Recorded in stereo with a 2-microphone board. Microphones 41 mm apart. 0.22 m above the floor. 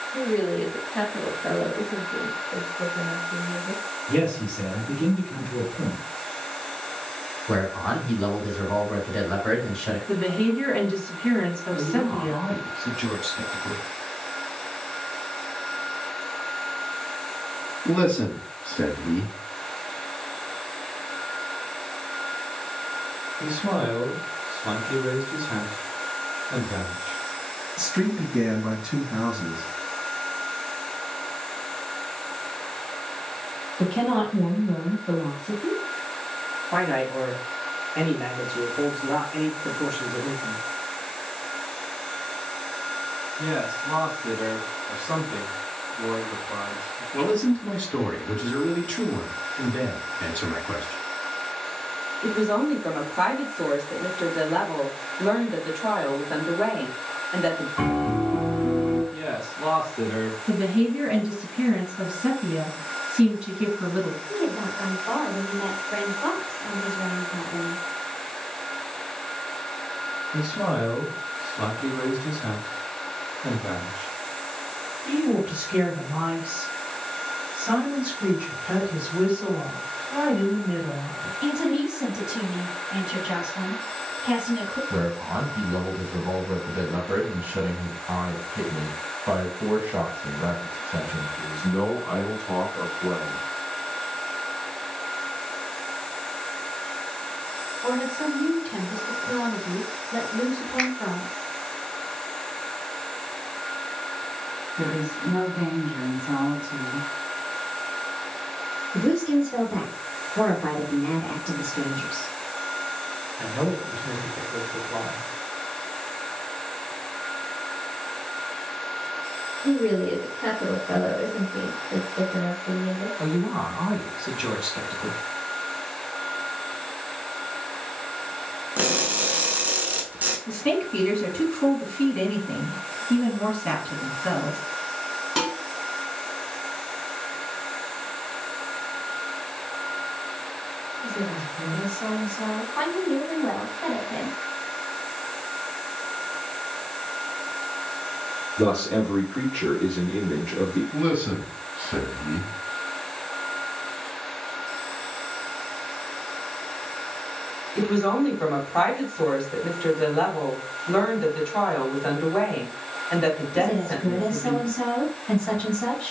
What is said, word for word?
He really is a capital fellow, isn't he? said Coconut to the other. Yes, he said, I begin to come to a point. Whereupon he leveled his revolver at the dead leopard and shut it. The behavior and disappearance of Cynthia, said George skeptically. Listen, said he. He smiled, slightly raised his hat, and vanished. The street began by two houses. But cannot one learn philosophy? Finite or any magnitude holds not any proportions of infinite. Yes, lost it, or, or something, Ward replied. Well, listen to my story, which is a really true one, and then answer my question. It was only from a private source that Mister de Level learned that the trial was underway, and that the... Yes, lost it, or... The behavior and disappearance of Sepia seemed to give her little... He had not gone far when he met Friend Fox on his round that way. He smiled, slightly raised his hat, and vanished. You ought to scare the mice. Simon Screecher cut his whistle off right in the middle of it. Aunt Anise sent it to me, answered Jocelyn, casting a quick... Whereupon he leveled his revolver at the dead leopard and shutting his eye tightly, fired four shots in rapid succession. There was no idle talk or play. Or had some new tempest of calamity let loose upon France? There is no danger in solitude. The Blueskins fell back, horrified at the mad act of the strangers. I know it, returned the echo's reply. He really is a capital fellow, isn't he? said Coconut to the other. Oh, you are, are you? said George skeptically. The snake feeders are too full to feed anything, even more sap to themselves. Is it as good as so-and-so? Finding nearly well, said Ed. Thus every creature is an image of the... Listen, said he. It was only from a private source that Mister de Level learned that the trial was underway, and that the death sentence... Is it as good as so-and-so, and such and such?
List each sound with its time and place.
0.1 s a woman speaking: 35° left (ahead or behind), 1.1 m; by 3.8 s 10° right (ahead or behind), 2 m
4.1 s a man speaking: 20° left (ahead or behind), 1.9 m
7.5 s a man speaking: 15° left (ahead or behind), 1.4 m
10.1 s a woman speaking: 30° left (ahead or behind), 1.3 m
11.7 s a woman speaking: centre (ahead or behind), 1.4 m
17.9 s a man speaking: 35° left (ahead or behind), 2 m
23.4 s a man speaking: 30° right (ahead or behind), 1.1 m
27.8 s a man speaking: 15° right (ahead or behind), 1.8 m
33.8 s a woman speaking: 15° left (ahead or behind), 1.1 m
36.7 s a man speaking: 10° left (ahead or behind), 1.1 m
43.4 s a man speaking: 25° right (ahead or behind), 1.4 m
47.1 s a man speaking: 35° left (ahead or behind), 2.5 m
52.2 s a woman speaking: 10° left (ahead or behind), 1.7 m
57.8 s a piano: 5° right (ahead or behind), 1.9 m
59.1 s a man speaking: 5° right (ahead or behind), 2.0 m
60.5 s a woman speaking: 15° right (ahead or behind), 1.7 m
64.3 s a woman speaking: 20° left (ahead or behind), 1.3 m
70.3 s a man speaking: 5° right (ahead or behind), 2 m
75.0 s a woman speaking: 30° right (ahead or behind), 1.5 m
81.4 s a woman speaking: 20° right (ahead or behind), 1.5 m
84.9 s a man speaking: 45° right (ahead or behind), 1.3 m
91.4 s a man speaking: 15° left (ahead or behind), 1.9 m
97.8 s a woman speaking: 30° left (ahead or behind), 1.6 m
100.8 s a finger snap: 20° left (ahead or behind), 1.3 m
104.8 s a woman speaking: 20° right (ahead or behind), 1.9 m
108.9 s a woman speaking: 20° left (ahead or behind), 1.9 m
113.4 s a man speaking: 25° right (ahead or behind), 1.1 m
119.6 s a woman speaking: 20° left (ahead or behind), 1.8 m
123.2 s a woman speaking: 15° right (ahead or behind), 1.0 m
128.8 s crushing: 45° right (ahead or behind), 0.7 m
130.5 s a woman speaking: 35° left (ahead or behind), 2 m
135.4 s dishes clattering: 10° right (ahead or behind), 1.4 m
141.0 s a woman speaking: 25° left (ahead or behind), 2 m
142.8 s a woman speaking: 40° left (ahead or behind), 1.3 m
148.6 s a man speaking: 10° left (ahead or behind), 1.9 m
150.9 s a man speaking: 30° right (ahead or behind), 1.8 m
157.8 s a woman speaking: 30° left (ahead or behind), 1.4 m
163.6 s a woman speaking: 30° left (ahead or behind), 1.8 m